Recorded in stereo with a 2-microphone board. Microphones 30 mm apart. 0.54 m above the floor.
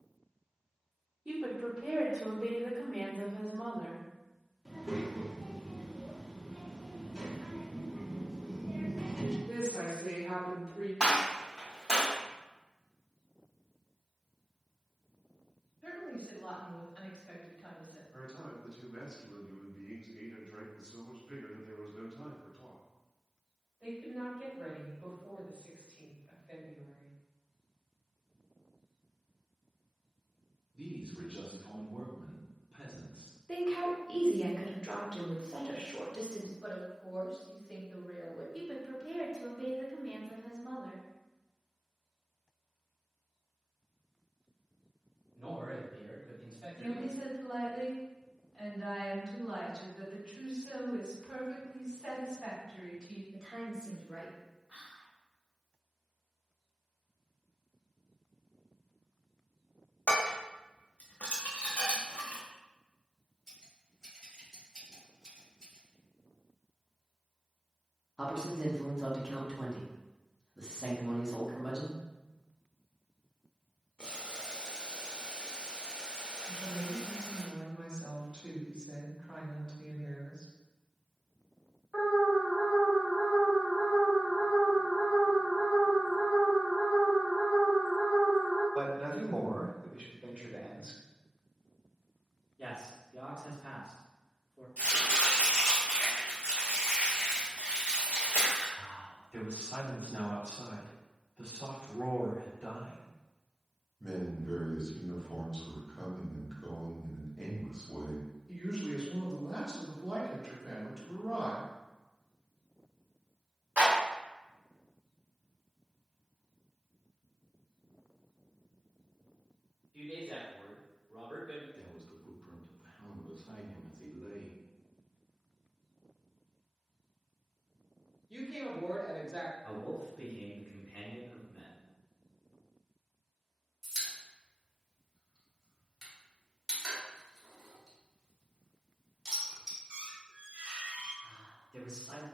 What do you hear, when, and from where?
1.2 s a woman speaking: 35° right (ahead or behind), 1.2 m
4.7 s a child speaking: 20° right (ahead or behind), 0.5 m
9.5 s a woman speaking: 20° right (ahead or behind), 1.0 m
11.0 s a gunshot: 30° right (ahead or behind), 1.6 m
15.8 s a woman speaking: 35° left (ahead or behind), 0.8 m
18.1 s a man speaking: 20° left (ahead or behind), 0.9 m
23.8 s a woman speaking: 65° right (ahead or behind), 2.0 m
30.7 s a man speaking: 35° right (ahead or behind), 1.0 m
33.5 s a woman speaking: 20° left (ahead or behind), 0.7 m
36.6 s a woman speaking: 10° left (ahead or behind), 1.0 m
38.5 s a woman speaking: 20° right (ahead or behind), 0.6 m
45.4 s a man speaking: 30° right (ahead or behind), 1.2 m
46.8 s a woman speaking: 30° right (ahead or behind), 1.5 m
53.3 s a woman speaking: 10° left (ahead or behind), 1.2 m
54.7 s whispering: 55° right (ahead or behind), 1.1 m
60.1 s dishes clattering: 55° left (ahead or behind), 0.7 m
63.5 s scissors: 15° right (ahead or behind), 1.4 m
68.2 s a man speaking: 25° right (ahead or behind), 0.7 m
74.0 s boiling: 20° left (ahead or behind), 0.6 m
76.5 s a woman speaking: 20° left (ahead or behind), 0.9 m
81.9 s an alarm: 25° right (ahead or behind), 1.6 m
88.7 s a man speaking: 45° right (ahead or behind), 1.6 m
92.6 s a man speaking: 20° left (ahead or behind), 0.9 m
94.8 s chopping: 35° right (ahead or behind), 1.3 m
98.8 s a man speaking: 45° right (ahead or behind), 1.9 m
104.0 s a man speaking: 15° left (ahead or behind), 0.8 m
108.5 s a man speaking: 20° right (ahead or behind), 1.3 m
113.8 s a clap: 65° right (ahead or behind), 1.8 m
119.9 s a man speaking: 40° right (ahead or behind), 1.8 m
121.7 s a man speaking: 55° right (ahead or behind), 1.1 m
128.3 s a woman speaking: 10° left (ahead or behind), 0.7 m
129.6 s a man speaking: 50° left (ahead or behind), 1.0 m
133.8 s a pop: 5° right (ahead or behind), 1.1 m
139.9 s a squeak: 45° right (ahead or behind), 1.2 m
141.2 s a man speaking: 10° right (ahead or behind), 1.0 m